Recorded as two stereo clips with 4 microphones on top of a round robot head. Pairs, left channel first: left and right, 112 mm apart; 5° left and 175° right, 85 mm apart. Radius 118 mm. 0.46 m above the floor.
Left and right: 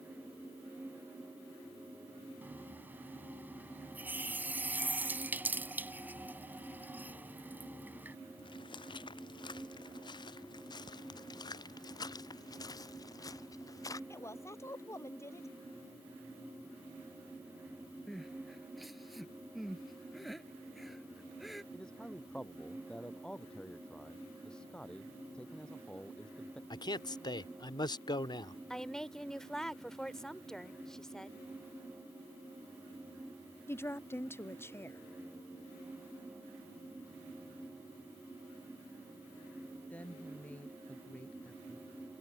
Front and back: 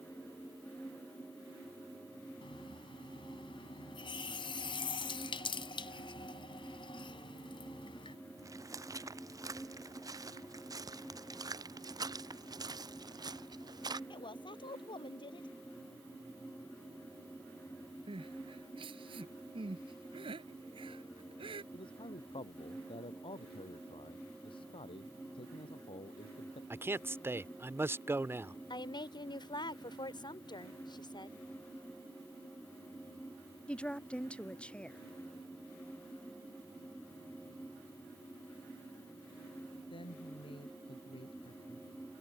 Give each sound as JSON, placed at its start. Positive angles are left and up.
{"t": 2.4, "sound": "a running tap", "azimuth_deg": -15}
{"t": 8.4, "sound": "footsteps", "azimuth_deg": 140}
{"t": 14.1, "sound": "a woman speaking", "azimuth_deg": 25}
{"t": 18.1, "sound": "crying", "azimuth_deg": 180}
{"t": 21.7, "sound": "a man speaking", "azimuth_deg": 10}
{"t": 26.7, "sound": "a man speaking", "azimuth_deg": 130}
{"t": 28.7, "sound": "a woman speaking", "azimuth_deg": 5}
{"t": 33.7, "sound": "a woman speaking", "azimuth_deg": 65}
{"t": 39.9, "sound": "a woman speaking", "azimuth_deg": 15}